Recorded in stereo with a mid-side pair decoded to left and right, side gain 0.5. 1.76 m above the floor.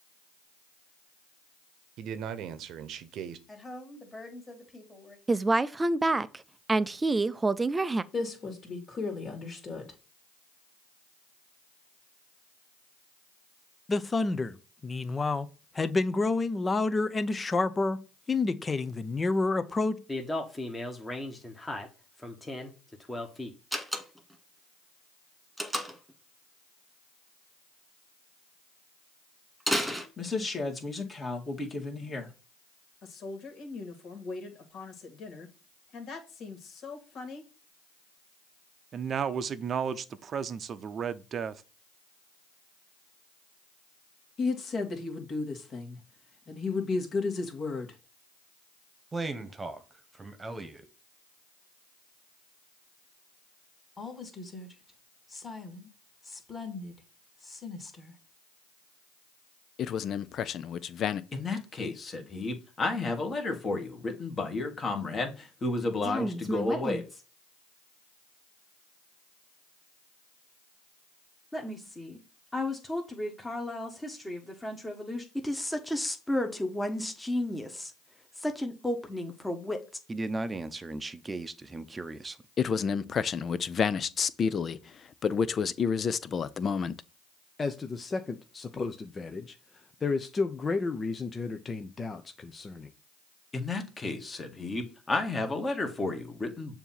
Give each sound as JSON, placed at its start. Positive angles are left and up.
{"t": 2.0, "sound": "a man speaking", "azimuth_deg": -65, "distance_m": 0.9}
{"t": 3.5, "sound": "a woman speaking", "azimuth_deg": 20, "distance_m": 3.0}
{"t": 5.3, "sound": "a woman speaking", "azimuth_deg": -20, "distance_m": 0.5}
{"t": 8.1, "sound": "a woman speaking", "azimuth_deg": 40, "distance_m": 2.5}
{"t": 13.9, "sound": "a man speaking", "azimuth_deg": 25, "distance_m": 0.7}
{"t": 20.1, "sound": "a man speaking", "azimuth_deg": 10, "distance_m": 1.4}
{"t": 23.7, "sound": "a door slam", "azimuth_deg": -5, "distance_m": 1.9}
{"t": 30.2, "sound": "a woman speaking", "azimuth_deg": 30, "distance_m": 2.0}
{"t": 33.0, "sound": "a woman speaking", "azimuth_deg": 60, "distance_m": 2.5}
{"t": 38.9, "sound": "a man speaking", "azimuth_deg": -50, "distance_m": 0.7}
{"t": 44.4, "sound": "a woman speaking", "azimuth_deg": 45, "distance_m": 2.0}
{"t": 49.1, "sound": "a man speaking", "azimuth_deg": -25, "distance_m": 1.2}
{"t": 54.0, "sound": "a woman speaking", "azimuth_deg": 25, "distance_m": 3.0}
{"t": 59.8, "sound": "a man speaking", "azimuth_deg": 55, "distance_m": 0.6}
{"t": 61.3, "sound": "a man speaking", "azimuth_deg": 30, "distance_m": 1.8}
{"t": 66.0, "sound": "a woman speaking", "azimuth_deg": 0, "distance_m": 2.0}
{"t": 71.5, "sound": "a woman speaking", "azimuth_deg": 15, "distance_m": 1.6}
{"t": 75.3, "sound": "a woman speaking", "azimuth_deg": 5, "distance_m": 1.3}
{"t": 80.1, "sound": "a man speaking", "azimuth_deg": -25, "distance_m": 0.8}
{"t": 82.6, "sound": "a man speaking", "azimuth_deg": 40, "distance_m": 0.6}
{"t": 87.6, "sound": "a man speaking", "azimuth_deg": 30, "distance_m": 0.8}
{"t": 93.5, "sound": "a man speaking", "azimuth_deg": 25, "distance_m": 1.7}